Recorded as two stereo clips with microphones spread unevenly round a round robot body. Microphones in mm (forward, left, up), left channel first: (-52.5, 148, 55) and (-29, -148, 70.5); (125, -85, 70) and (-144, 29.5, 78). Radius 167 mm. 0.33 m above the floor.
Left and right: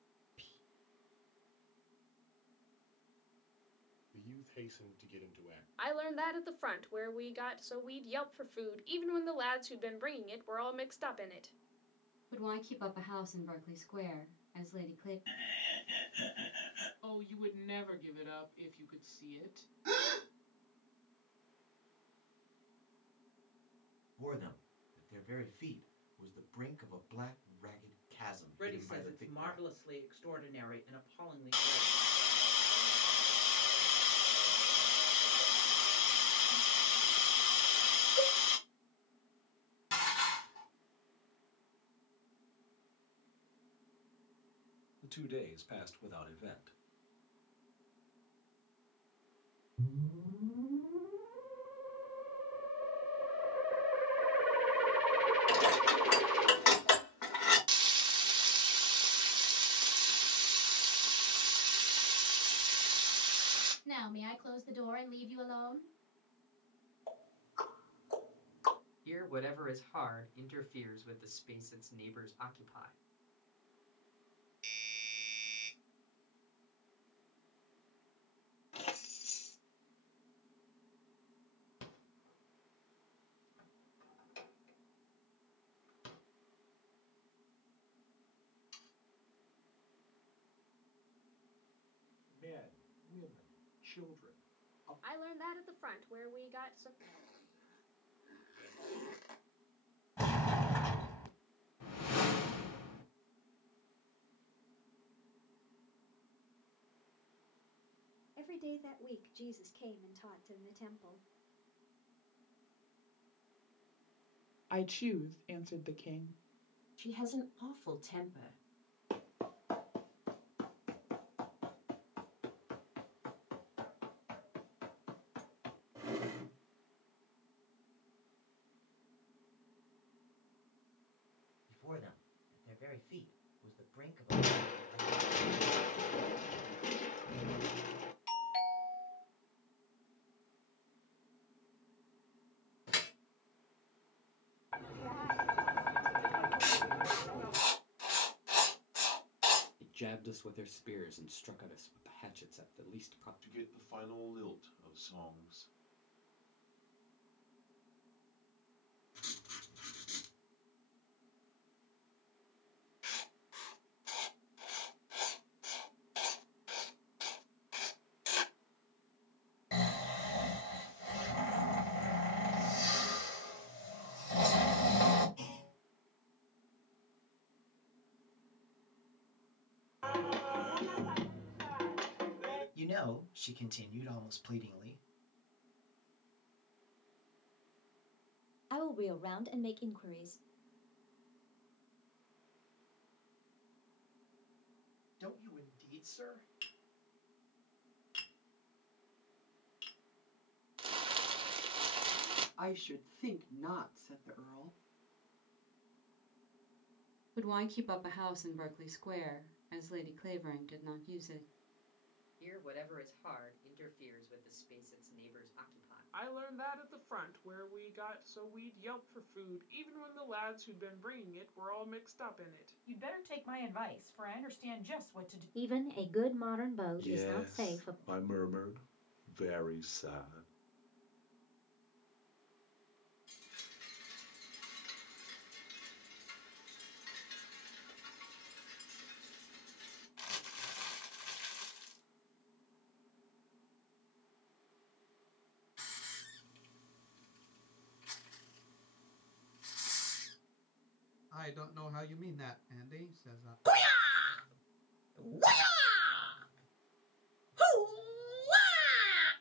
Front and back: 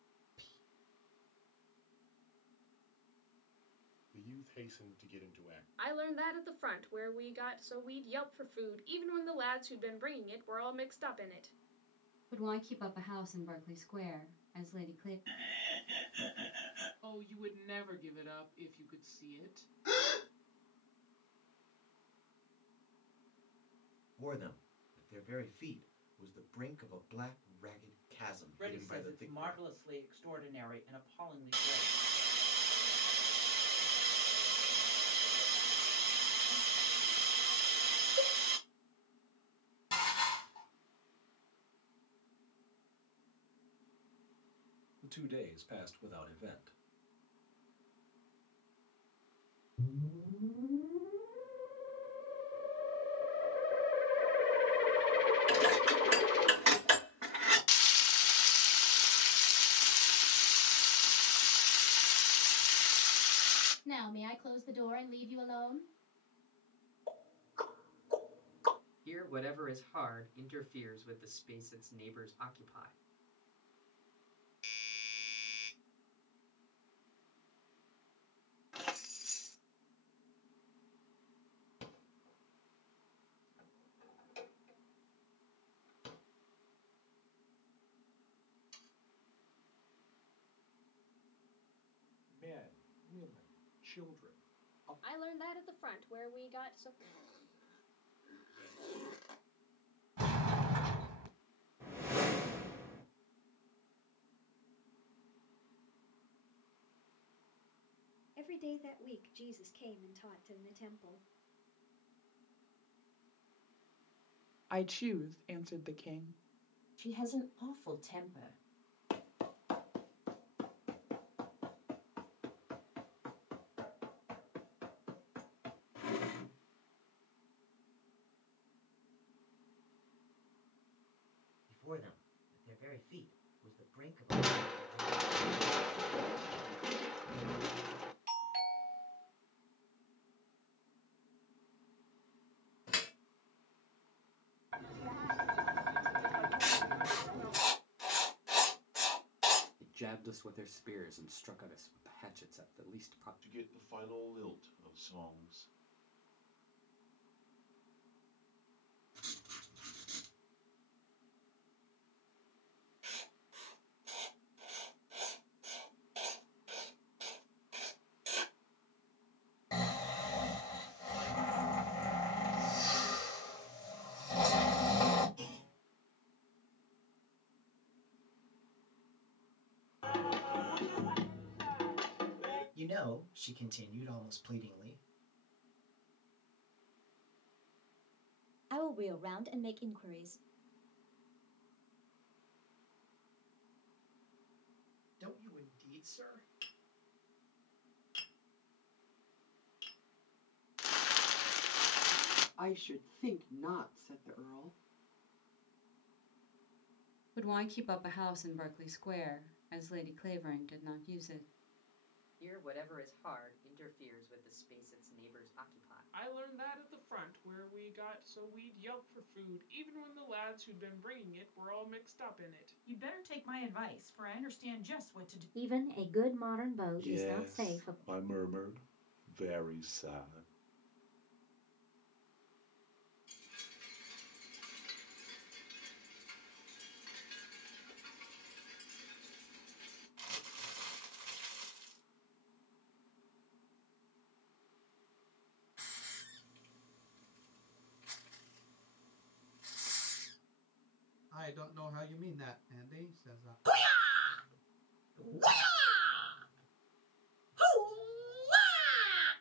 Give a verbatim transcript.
The youth hastened to get into action. I learned that at the front, where we got so we'd yelp for food, even when the lads who'd been bringing it were all mixed up in it. But why keep up a house in Berkeley Square, as Lady Clayton? Oh, you would never give it up if you could see it. For them, at their very feet, was the brink of a black, ragged chasm. Freddie says by the it's marvelously ground. Extraordinary and appallingly great. The two days passed without event. Now, may I close the door and leave you alone? Here, whatever is hard interferes with the space its neighbors occupy. Men, women, children. Oh. I learned that at the front, where we got so... Every day that week, Jesus came and taught in the temple. I choose, answered the king. She has an awful temper. Before them, at their very feet, was the brink of a... They jabbed us with their spears and struck at us with the hatchets at the least pro- To get the final lilt of songs. You know, she continued, almost pleadingly. I will wheel round and make inquiries. Don't you indeed, sir? I should think not, said the Earl. But why keep up a house in Berkeley Square, as Lady Clavering did not use it? Here, whatever is hard interferes with the space its neighbors occupy. I learned that at the front, where we got so we'd yelp for food, even when the lads who'd been bringing it were all mixed up in it. You'd better take my advice, for I understand just what to do. Even a good modern boat yes, is not safe. I murmured, very sad. I don't know how you mean that, Andy, says I. Hoo-yah! Hoo-yah! Hoo-yah!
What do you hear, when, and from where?
0.4 s whispering: 135° right, 0.9 m
4.1 s a man speaking: 35° left, 1.8 m
5.8 s a woman speaking: straight behind, 1.1 m
12.3 s a woman speaking: 65° left, 3 m
15.3 s laughter: 95° left, 4 m
17.0 s a woman speaking: 80° left, 3 m
19.9 s a gasp: 50° right, 0.9 m
24.2 s a man speaking: 40° left, 2.5 m
28.6 s a woman speaking: 130° left, 1.9 m
31.5 s a hiss: 100° left, 0.9 m
38.2 s a cowbell: 100° left, 2.5 m
39.9 s dishes clattering: 50° left, 1.8 m
45.0 s a man speaking: 100° left, 1.9 m
49.8 s a whoosh: 5° left, 1.8 m
55.5 s dishes clattering: 90° left, 3.5 m
57.7 s frying: 10° right, 0.7 m
63.9 s a woman speaking: 50° left, 2.5 m
67.1 s ticking: 80° left, 3.5 m
69.0 s a man speaking: 95° left, 4 m
74.6 s a doorbell: 30° right, 1.7 m
78.7 s keys jangling: 65° left, 0.6 m
81.8 s a rattle: 45° left, 2 m
88.7 s sawing: 80° left, 4 m
92.3 s a man speaking: 65° left, 3.5 m
95.0 s a woman speaking: 10° right, 1.1 m
97.0 s a zipper: 45° left, 1.5 m
100.2 s a sliding door: 175° left, 1.6 m
101.8 s a whoosh: 75° left, 1.4 m
108.4 s a woman speaking: 25° left, 1.4 m
114.7 s a woman speaking: 65° left, 1.0 m
117.0 s a woman speaking: 55° left, 3 m
119.1 s footsteps: 20° right, 0.6 m; by 125.8 s 75° left, 3.5 m
126.0 s a drawer: 5° right, 1.0 m
131.7 s a man speaking: 125° left, 2 m
134.3 s crushing: 65° left, 0.6 m
138.3 s a doorbell: 95° left, 3.5 m
142.9 s dripping: 40° left, 1.6 m
144.7 s tapping: 170° left, 0.9 m
146.6 s writing: 65° left, 1.4 m
149.8 s a man speaking: 90° left, 0.9 m
153.4 s a man speaking: 95° left, 2.5 m
159.2 s writing: 120° left, 1.5 m
163.0 s writing: 90° left, 0.7 m
169.7 s snoring: 50° left, 2.5 m
175.4 s a clunk: 80° left, 2.5 m
180.0 s singing: 5° left, 1.4 m
182.8 s a man speaking: 115° left, 2 m
188.7 s a woman speaking: 120° left, 0.8 m
195.2 s a man speaking: 95° left, 2.5 m
196.6 s tapping: 55° left, 2.0 m
200.8 s crumpling: 15° right, 0.5 m
202.6 s a woman speaking: 60° left, 3.5 m
207.4 s a woman speaking: 55° right, 1.1 m
212.4 s a man speaking: 55° left, 1.7 m
216.1 s a woman speaking: 165° right, 1.4 m
222.9 s a woman speaking: 15° left, 1.5 m
225.6 s a woman speaking: 175° left, 1.0 m
227.0 s a man speaking: 105° left, 1.1 m
233.3 s a chime: 60° left, 3.5 m
240.2 s crumpling: 120° left, 1.8 m
245.8 s a hiss: 75° left, 3.5 m
251.3 s a man speaking: 175° right, 2.0 m
253.7 s a shout: 175° right, 1.7 m